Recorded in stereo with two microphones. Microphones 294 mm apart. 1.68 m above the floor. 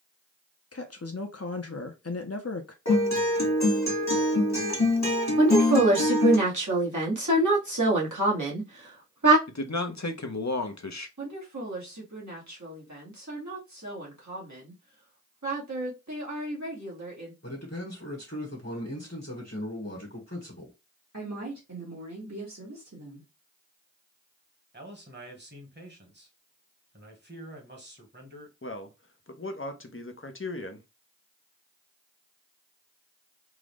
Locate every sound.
0.7 s a woman speaking: 55° left (ahead or behind), 0.5 m
2.9 s a guitar: 60° left (ahead or behind), 1.5 m
5.4 s a woman speaking: 85° right, 1.3 m
9.5 s a man speaking: 65° left (ahead or behind), 0.6 m
11.2 s a woman speaking: 70° right (ahead or behind), 1.4 m
17.4 s a man speaking: 45° left (ahead or behind), 1.4 m
21.1 s a woman speaking: 65° right (ahead or behind), 1.3 m
24.7 s a man speaking: 35° right (ahead or behind), 1.1 m
28.6 s a man speaking: 45° left (ahead or behind), 0.6 m